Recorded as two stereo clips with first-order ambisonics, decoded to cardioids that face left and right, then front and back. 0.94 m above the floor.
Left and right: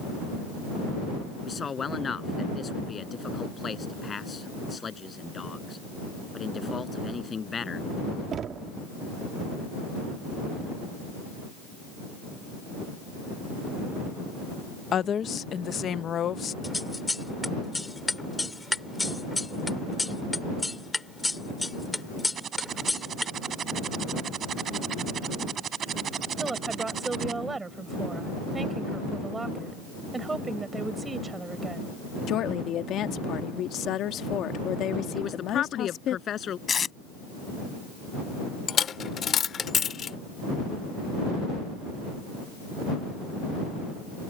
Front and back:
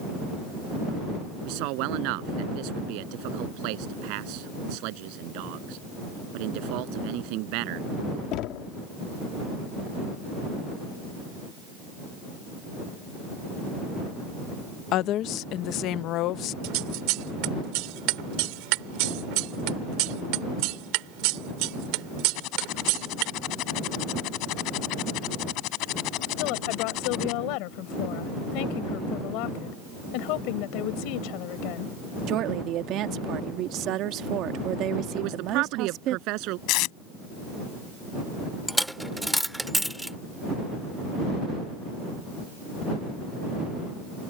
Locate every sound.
1.4 s a man speaking: 160° left
8.3 s knocking: 30° right
14.9 s a woman speaking: 30° left
16.6 s scissors: 175° left
22.4 s typing on a keyboard: 30° right
26.4 s a woman speaking: 10° right
32.3 s a woman speaking: 140° left
35.2 s a woman speaking: 150° left
36.7 s tape being pulled: 20° left
38.7 s a dropped coin: 95° left